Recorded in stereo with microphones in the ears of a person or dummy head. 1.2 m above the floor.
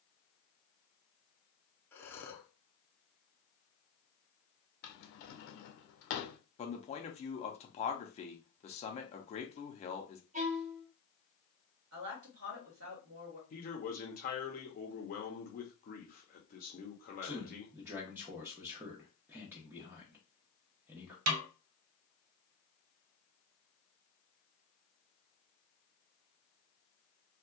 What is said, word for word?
From the point of view of topography, the summit of Great Blue Hill is I lacked upon it without more work. Peter was entirely overwhelmed with grief at this new calamity. Soon the dragon's horse was heard, panting behind, and he...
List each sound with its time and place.
1.9 s breathing: 10° left (ahead or behind), 0.5 m
4.8 s a drawer: 55° left (ahead or behind), 0.5 m
6.6 s a man speaking: 25° left (ahead or behind), 0.5 m
10.3 s a violin: 30° right (ahead or behind), 0.6 m
11.9 s a woman speaking: 65° right (ahead or behind), 1.2 m
13.5 s a man speaking: 40° left (ahead or behind), 0.6 m
17.2 s a man speaking: 15° right (ahead or behind), 0.7 m
21.3 s a snare drum: 75° right (ahead or behind), 0.5 m